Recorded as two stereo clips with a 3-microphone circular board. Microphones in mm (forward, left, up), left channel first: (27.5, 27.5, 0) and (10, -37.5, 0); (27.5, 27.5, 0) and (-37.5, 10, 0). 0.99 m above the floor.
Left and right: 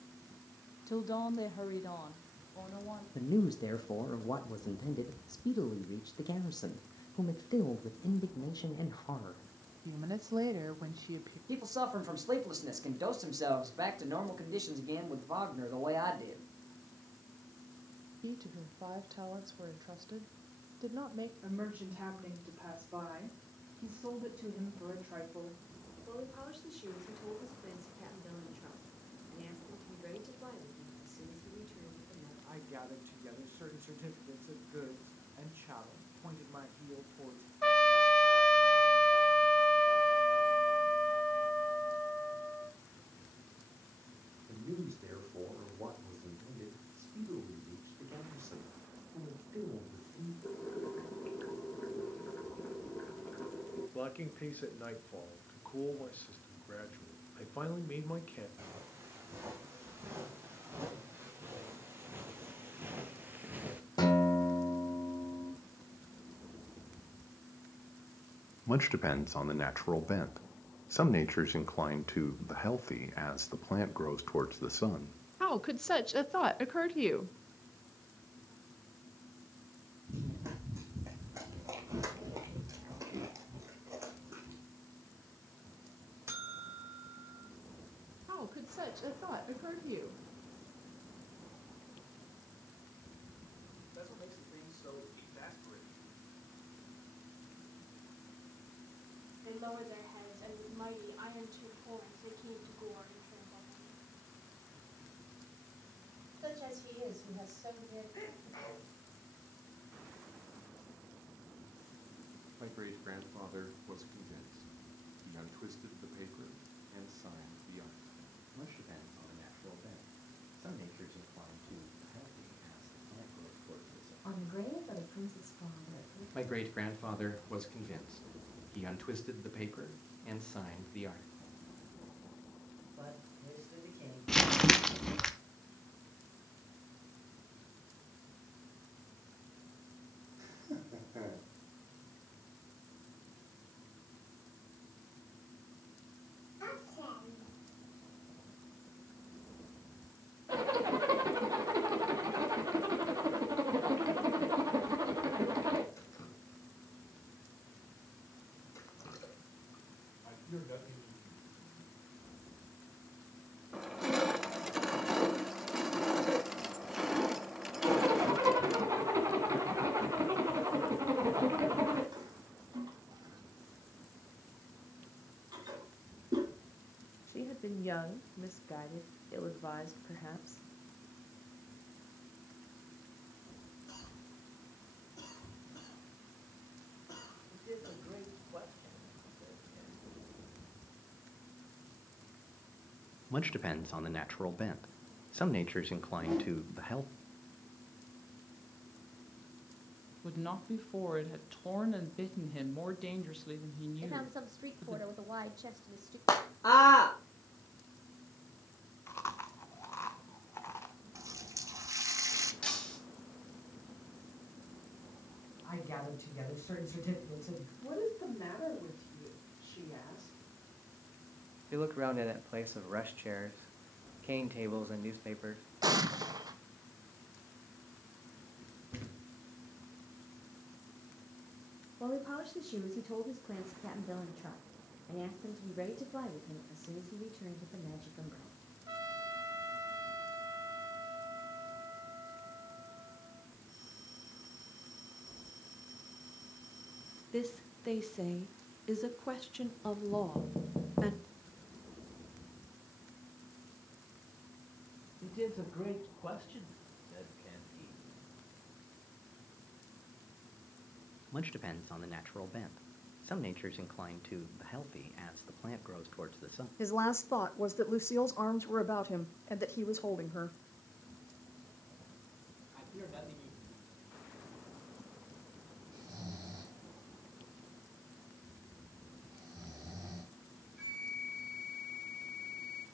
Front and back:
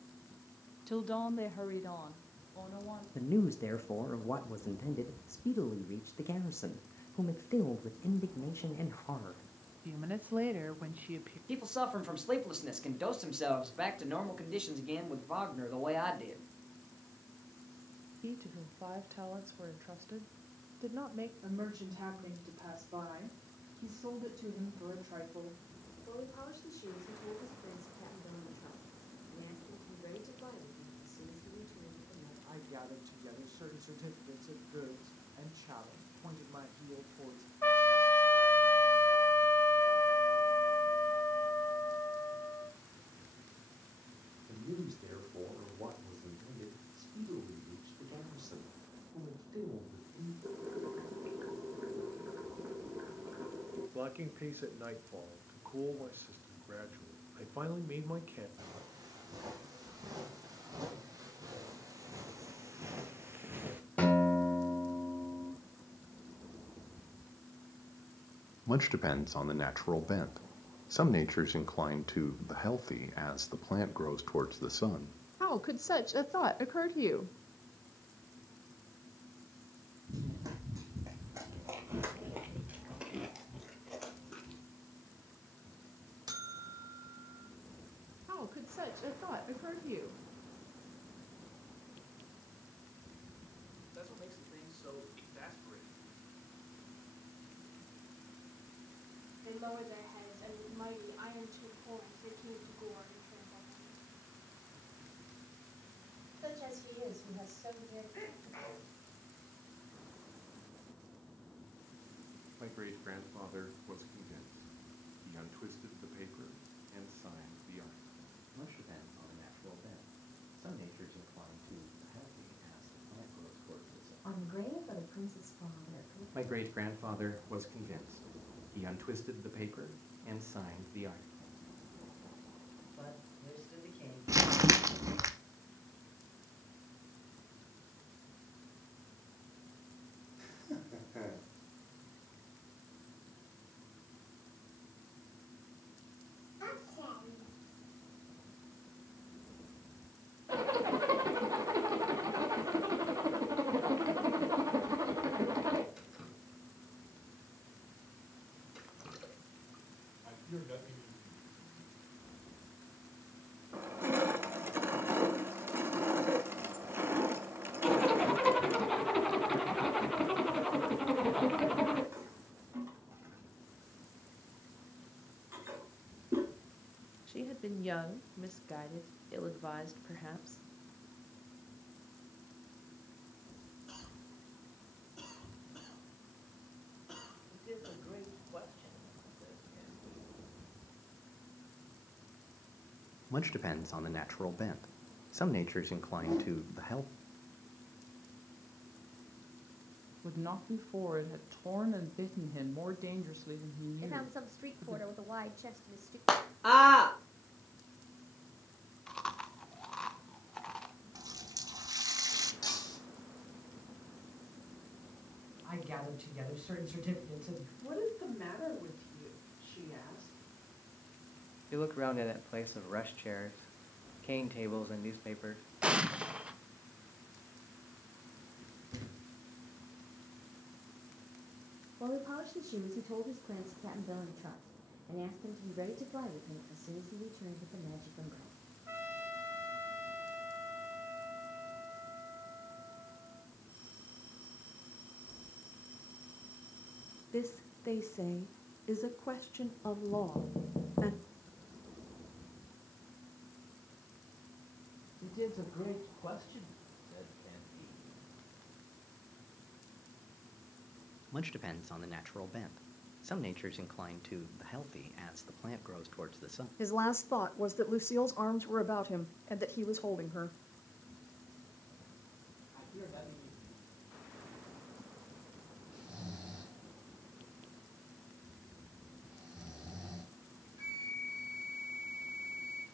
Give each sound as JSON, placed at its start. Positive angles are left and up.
{"t": 0.9, "sound": "a woman speaking", "azimuth_deg": 105, "distance_m": 0.5}
{"t": 3.1, "sound": "a man speaking", "azimuth_deg": 60, "distance_m": 0.8}
{"t": 9.8, "sound": "a woman speaking", "azimuth_deg": -100, "distance_m": 0.7}
{"t": 11.5, "sound": "a man speaking", "azimuth_deg": -90, "distance_m": 1.5}
{"t": 18.2, "sound": "a woman speaking", "azimuth_deg": -115, "distance_m": 1.0}
{"t": 21.4, "sound": "a woman speaking", "azimuth_deg": -165, "distance_m": 3.0}
{"t": 26.1, "sound": "a woman speaking", "azimuth_deg": -20, "distance_m": 3.0}
{"t": 32.4, "sound": "a man speaking", "azimuth_deg": -160, "distance_m": 1.3}
{"t": 37.6, "sound": "a trumpet", "azimuth_deg": 0, "distance_m": 0.6}
{"t": 44.5, "sound": "a man speaking", "azimuth_deg": -155, "distance_m": 3.0}
{"t": 50.4, "sound": "boiling", "azimuth_deg": 140, "distance_m": 3.0}
{"t": 53.9, "sound": "a man speaking", "azimuth_deg": 140, "distance_m": 1.2}
{"t": 58.6, "sound": "footsteps", "azimuth_deg": -155, "distance_m": 3.5}
{"t": 64.0, "sound": "a guitar", "azimuth_deg": 85, "distance_m": 1.9}
{"t": 68.7, "sound": "a man speaking", "azimuth_deg": 30, "distance_m": 0.7}
{"t": 75.4, "sound": "a woman speaking", "azimuth_deg": -10, "distance_m": 0.5}
{"t": 80.1, "sound": "running footsteps", "azimuth_deg": -150, "distance_m": 2.5}
{"t": 86.3, "sound": "a buzzer", "azimuth_deg": -155, "distance_m": 1.5}
{"t": 88.3, "sound": "a woman speaking", "azimuth_deg": -120, "distance_m": 1.0}
{"t": 94.0, "sound": "a man speaking", "azimuth_deg": 100, "distance_m": 3.5}
{"t": 99.4, "sound": "a woman speaking", "azimuth_deg": -130, "distance_m": 2.5}
{"t": 106.4, "sound": "a woman speaking", "azimuth_deg": -135, "distance_m": 4.5}
{"t": 108.1, "sound": "a sneeze", "azimuth_deg": 60, "distance_m": 3.5}
{"t": 112.6, "sound": "a man speaking", "azimuth_deg": -120, "distance_m": 1.4}
{"t": 118.5, "sound": "a man speaking", "azimuth_deg": -145, "distance_m": 1.7}
{"t": 124.2, "sound": "a woman speaking", "azimuth_deg": 50, "distance_m": 3.5}
{"t": 126.3, "sound": "a man speaking", "azimuth_deg": 150, "distance_m": 1.6}
{"t": 133.0, "sound": "a man speaking", "azimuth_deg": -55, "distance_m": 5.0}
{"t": 134.3, "sound": "crumpling", "azimuth_deg": 155, "distance_m": 0.9}
{"t": 140.4, "sound": "laughter", "azimuth_deg": -80, "distance_m": 4.0}
{"t": 146.6, "sound": "a child speaking", "azimuth_deg": 45, "distance_m": 4.0}
{"t": 150.5, "sound": "a zipper", "azimuth_deg": -135, "distance_m": 1.4}
{"t": 156.0, "sound": "dripping", "azimuth_deg": 115, "distance_m": 1.2}
{"t": 160.2, "sound": "a man speaking", "azimuth_deg": 115, "distance_m": 3.5}
{"t": 163.7, "sound": "crushing", "azimuth_deg": 175, "distance_m": 0.7}
{"t": 167.8, "sound": "a zipper", "azimuth_deg": -75, "distance_m": 1.6}
{"t": 172.1, "sound": "a toilet flushing", "azimuth_deg": -115, "distance_m": 1.7}
{"t": 177.3, "sound": "a woman speaking", "azimuth_deg": 90, "distance_m": 1.0}
{"t": 183.9, "sound": "a cough", "azimuth_deg": 95, "distance_m": 2.5}
{"t": 187.5, "sound": "a man speaking", "azimuth_deg": -65, "distance_m": 4.5}
{"t": 193.3, "sound": "a man speaking", "azimuth_deg": 10, "distance_m": 0.6}
{"t": 196.0, "sound": "a whoosh", "azimuth_deg": -10, "distance_m": 2.0}
{"t": 200.2, "sound": "a woman speaking", "azimuth_deg": 160, "distance_m": 0.9}
{"t": 204.0, "sound": "a woman speaking", "azimuth_deg": -125, "distance_m": 1.1}
{"t": 206.3, "sound": "a scream", "azimuth_deg": 105, "distance_m": 1.3}
{"t": 209.1, "sound": "chewing", "azimuth_deg": 85, "distance_m": 0.8}
{"t": 211.2, "sound": "a running tap", "azimuth_deg": -145, "distance_m": 0.7}
{"t": 212.6, "sound": "breaking glass", "azimuth_deg": 0, "distance_m": 2.0}
{"t": 215.6, "sound": "a man speaking", "azimuth_deg": 120, "distance_m": 4.5}
{"t": 217.8, "sound": "a woman speaking", "azimuth_deg": 80, "distance_m": 3.5}
{"t": 221.7, "sound": "a man speaking", "azimuth_deg": -45, "distance_m": 1.0}
{"t": 225.8, "sound": "an explosion", "azimuth_deg": -95, "distance_m": 0.5}
{"t": 228.9, "sound": "a thud", "azimuth_deg": -160, "distance_m": 1.9}
{"t": 232.0, "sound": "a woman speaking", "azimuth_deg": 160, "distance_m": 1.3}
{"t": 238.9, "sound": "a trumpet", "azimuth_deg": -115, "distance_m": 1.5}
{"t": 243.7, "sound": "a bell", "azimuth_deg": -100, "distance_m": 3.0}
{"t": 247.3, "sound": "a woman speaking", "azimuth_deg": -10, "distance_m": 0.9}
{"t": 250.1, "sound": "knocking", "azimuth_deg": 5, "distance_m": 0.8}
{"t": 255.2, "sound": "a man speaking", "azimuth_deg": 10, "distance_m": 1.5}
{"t": 261.3, "sound": "a man speaking", "azimuth_deg": 90, "distance_m": 0.6}
{"t": 266.8, "sound": "a woman speaking", "azimuth_deg": 45, "distance_m": 0.7}
{"t": 272.7, "sound": "a man speaking", "azimuth_deg": -20, "distance_m": 2.5}
{"t": 275.9, "sound": "snoring", "azimuth_deg": -90, "distance_m": 3.5}
{"t": 280.8, "sound": "a flute", "azimuth_deg": 170, "distance_m": 2.5}